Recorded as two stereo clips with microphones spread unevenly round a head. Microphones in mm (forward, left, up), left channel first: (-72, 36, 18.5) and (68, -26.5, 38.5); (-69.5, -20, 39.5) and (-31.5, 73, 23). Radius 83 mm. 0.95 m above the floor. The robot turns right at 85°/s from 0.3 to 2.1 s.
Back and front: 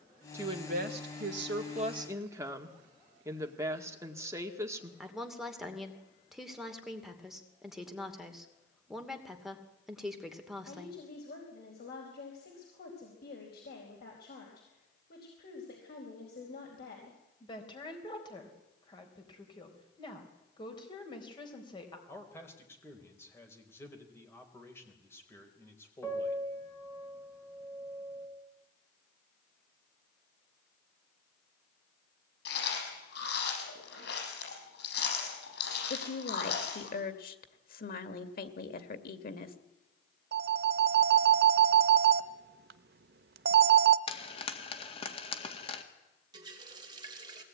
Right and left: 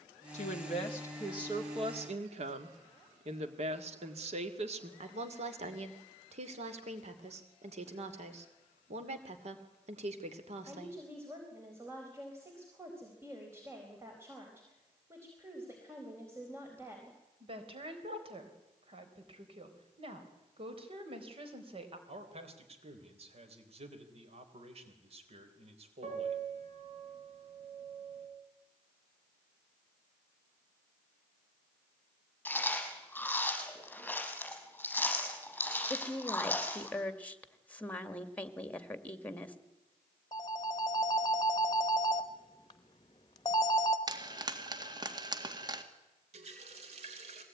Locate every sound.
0.3 s a woman speaking: 100° right, 2.0 m; by 4.9 s 50° left, 2.0 m
5.0 s a woman speaking: 65° left, 2.5 m
10.7 s a woman speaking: 130° left, 4.5 m
17.4 s a woman speaking: 95° left, 4 m
22.1 s a man speaking: 80° left, 3.5 m
26.0 s a piano: 80° left, 6 m
32.5 s chewing: 175° left, 7 m
35.9 s a woman speaking: 170° left, 2.5 m
40.3 s a phone ringing: 50° right, 0.7 m
44.1 s frying: 105° left, 2 m
46.3 s a running tap: 40° left, 3 m